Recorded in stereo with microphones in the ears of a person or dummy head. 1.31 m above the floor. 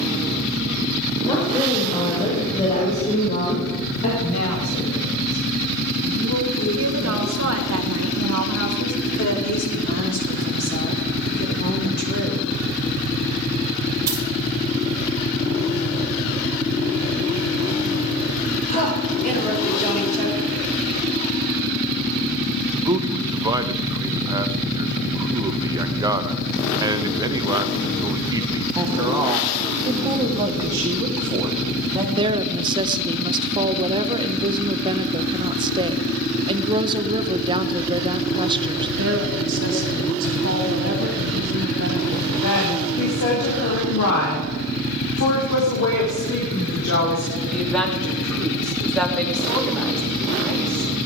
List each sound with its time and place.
1.2 s a woman speaking: 20° left (ahead or behind), 5 m; by 4.1 s 45° left (ahead or behind), 5 m
4.2 s a woman speaking: 85° left, 6.5 m
6.8 s a woman speaking: 65° right (ahead or behind), 1.1 m
9.1 s a woman speaking: 50° left (ahead or behind), 4 m
14.1 s a dropped coin: 15° right (ahead or behind), 1.5 m
18.7 s a woman speaking: 40° left (ahead or behind), 5.5 m
22.8 s a man speaking: 20° right (ahead or behind), 0.9 m
28.8 s a woman speaking: 20° right (ahead or behind), 1.9 m
32.2 s a woman speaking: 25° right (ahead or behind), 0.9 m
39.0 s a woman speaking: 60° right (ahead or behind), 2 m
42.4 s a woman speaking: 65° left (ahead or behind), 3 m
47.5 s a woman speaking: 5° left (ahead or behind), 3 m